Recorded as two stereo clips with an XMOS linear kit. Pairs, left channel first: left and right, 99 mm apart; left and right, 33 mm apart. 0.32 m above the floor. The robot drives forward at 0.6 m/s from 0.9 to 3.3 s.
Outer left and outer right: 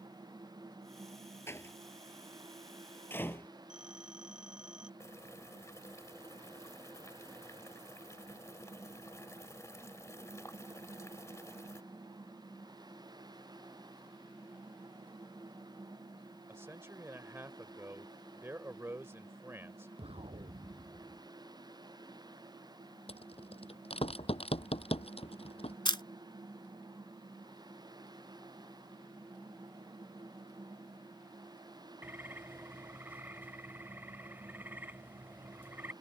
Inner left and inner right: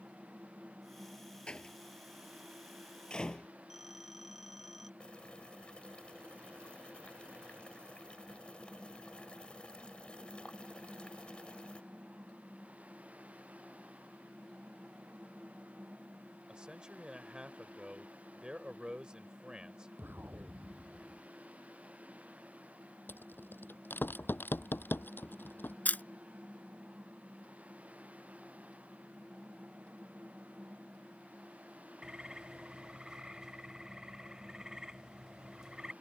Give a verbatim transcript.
A century and a half ago, there arose in France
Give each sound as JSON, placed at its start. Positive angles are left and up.
{"t": 1.5, "sound": "a door slam", "side_deg": 25}
{"t": 3.7, "sound": "a phone ringing", "side_deg": -10}
{"t": 5.0, "sound": "boiling", "side_deg": 30}
{"t": 16.5, "sound": "a man speaking", "side_deg": -25}
{"t": 20.0, "sound": "an explosion", "side_deg": -90}
{"t": 23.1, "sound": "a rattle", "side_deg": 85}
{"t": 25.9, "sound": "a camera shutter", "side_deg": 55}
{"t": 32.0, "sound": "a bird", "side_deg": -20}